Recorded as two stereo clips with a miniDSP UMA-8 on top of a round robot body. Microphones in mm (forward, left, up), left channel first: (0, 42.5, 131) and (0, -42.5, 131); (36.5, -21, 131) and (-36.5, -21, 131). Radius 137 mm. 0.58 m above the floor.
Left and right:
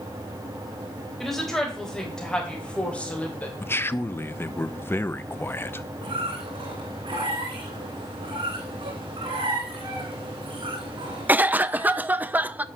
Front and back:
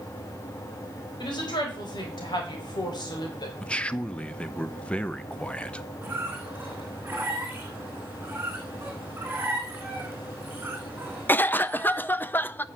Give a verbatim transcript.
It is a dreadful thing to have you forced to live there. Surely they were very quiet.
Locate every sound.
1.2 s a woman speaking: straight ahead, 4.5 m; by 3.5 s 15° left, 4 m
3.6 s a man speaking: 60° left, 0.9 m
6.0 s a squeak: 115° right, 3 m
11.3 s a cough: 40° right, 0.7 m